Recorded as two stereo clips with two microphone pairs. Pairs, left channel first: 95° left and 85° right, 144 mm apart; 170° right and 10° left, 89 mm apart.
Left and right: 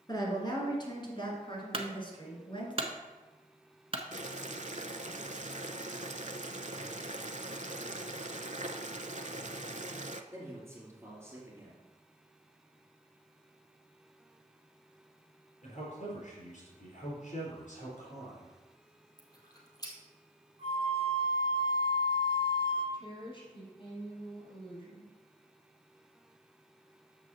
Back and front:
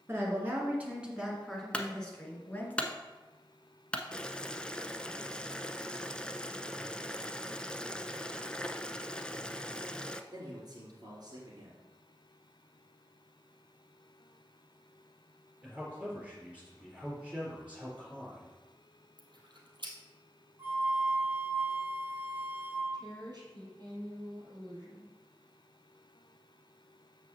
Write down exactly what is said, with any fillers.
But I will now return to that part of my history whence then he would seem to fall asleep again. And how clever she used to be, how generous, how kind. Cherish the annual illusion.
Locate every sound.
0.1 s a woman speaking: 55° left, 1.9 m; by 2.7 s 130° left, 2 m
1.7 s a clunk: 95° right, 0.9 m
4.1 s boiling: 90° right, 0.5 m
10.3 s a man speaking: 15° right, 2.5 m
15.6 s a man speaking: 90° left, 3.5 m
19.2 s chewing: 35° left, 1.4 m
20.6 s a flute: 40° right, 2.5 m
22.9 s a woman speaking: 45° left, 4 m